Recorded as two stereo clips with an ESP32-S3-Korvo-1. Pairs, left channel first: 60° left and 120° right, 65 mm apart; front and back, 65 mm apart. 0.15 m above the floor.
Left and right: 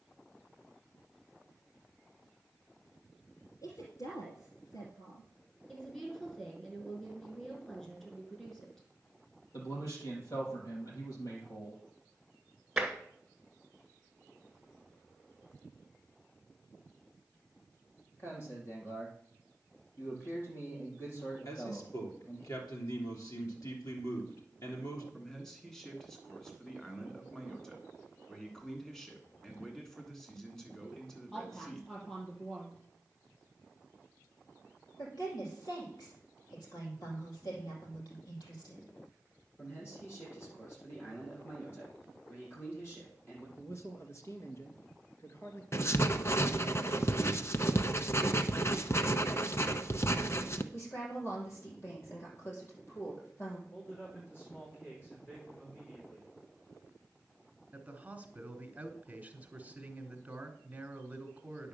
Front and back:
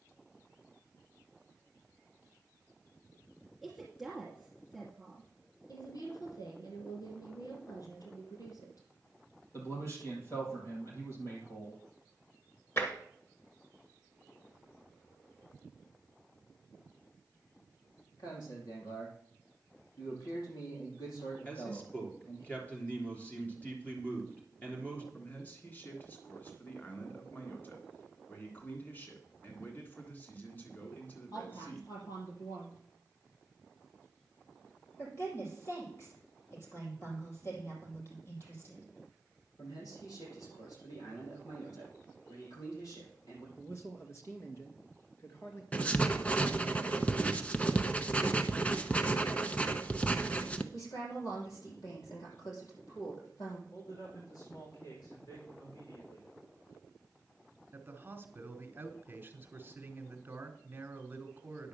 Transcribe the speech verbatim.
If it does, said Paul, it is a beautiful thing, and it will give me real pleasure to reproduce it. The blemished skin fell from him, and he was made whole. Come, said Danglars. You appear to me a good sort of As fellow. As he spoke, and Captain Nemo seemed deeply moved, and emotion. From hence he shaped his course for the island of Mayotta, where he cleaned his ship and waited for the season to go into the Red Sea. Are fond of warmth. For goodness sakes, exclaimed Bungle, sitting up and looking interested. From hence he shaped his course for the island of Mayotta, where he cleaned his ship and with the whistle of a steam engine could hardly We scrambled along the steep banks and got closer to the pool of foam. Fold it up into small cakes and bake them immediately. At the hospital, the outpatients were sitting in the dark, narrow little corridor.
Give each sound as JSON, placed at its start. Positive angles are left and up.
{"t": 3.6, "sound": "a woman speaking", "azimuth_deg": 90, "distance_m": 3.5}
{"t": 5.7, "sound": "a woman speaking", "azimuth_deg": -20, "distance_m": 5.0}
{"t": 9.5, "sound": "a man speaking", "azimuth_deg": 40, "distance_m": 4.0}
{"t": 12.8, "sound": "tapping", "azimuth_deg": -30, "distance_m": 1.9}
{"t": 18.2, "sound": "a man speaking", "azimuth_deg": 10, "distance_m": 4.5}
{"t": 21.4, "sound": "a man speaking", "azimuth_deg": 60, "distance_m": 3.0}
{"t": 25.1, "sound": "a man speaking", "azimuth_deg": -15, "distance_m": 1.7}
{"t": 31.3, "sound": "a woman speaking", "azimuth_deg": -20, "distance_m": 5.5}
{"t": 35.0, "sound": "a woman speaking", "azimuth_deg": 45, "distance_m": 4.5}
{"t": 39.6, "sound": "a man speaking", "azimuth_deg": 5, "distance_m": 7.0}
{"t": 43.6, "sound": "a man speaking", "azimuth_deg": 30, "distance_m": 2.0}
{"t": 45.7, "sound": "writing", "azimuth_deg": 60, "distance_m": 0.7}
{"t": 50.7, "sound": "a woman speaking", "azimuth_deg": 10, "distance_m": 6.0}
{"t": 53.7, "sound": "a man speaking", "azimuth_deg": 0, "distance_m": 6.5}
{"t": 57.7, "sound": "a man speaking", "azimuth_deg": -165, "distance_m": 1.4}